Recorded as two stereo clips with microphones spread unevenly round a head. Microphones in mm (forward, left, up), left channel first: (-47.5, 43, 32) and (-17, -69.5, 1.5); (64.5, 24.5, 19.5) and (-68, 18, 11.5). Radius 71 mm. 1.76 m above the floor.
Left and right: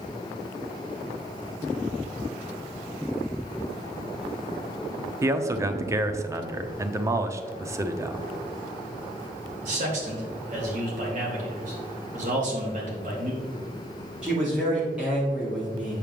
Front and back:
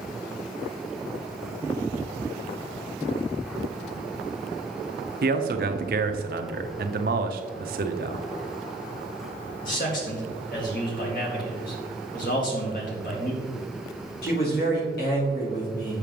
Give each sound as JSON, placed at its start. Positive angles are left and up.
{"t": 5.2, "sound": "a man speaking", "azimuth_deg": -145, "distance_m": 0.8}
{"t": 9.6, "sound": "a man speaking", "azimuth_deg": -35, "distance_m": 2.5}
{"t": 14.2, "sound": "a man speaking", "azimuth_deg": 10, "distance_m": 3.5}